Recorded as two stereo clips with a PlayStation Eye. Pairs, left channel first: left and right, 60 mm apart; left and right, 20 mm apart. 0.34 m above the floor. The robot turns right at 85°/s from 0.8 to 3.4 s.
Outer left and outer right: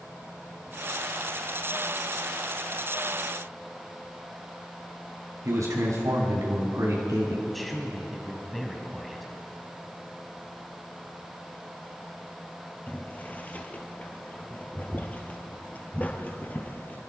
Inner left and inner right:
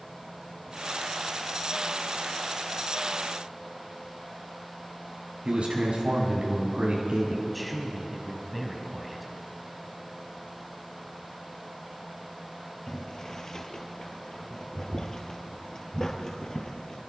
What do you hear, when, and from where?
5.5 s a man speaking: 65° right (ahead or behind), 2.5 m
7.5 s a man speaking: centre (ahead or behind), 1.8 m
12.9 s boiling: 25° left (ahead or behind), 1.8 m